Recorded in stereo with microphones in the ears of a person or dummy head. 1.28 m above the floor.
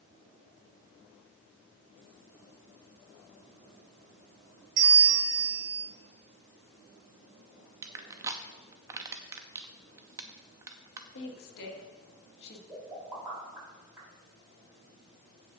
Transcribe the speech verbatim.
Thanks, Dick. She's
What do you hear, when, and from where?
4.8 s a bell: 55° right (ahead or behind), 1.0 m
7.8 s crushing: 15° right (ahead or behind), 0.7 m
11.2 s a woman speaking: 60° left (ahead or behind), 1.9 m
12.7 s a pop: 15° right (ahead or behind), 3.5 m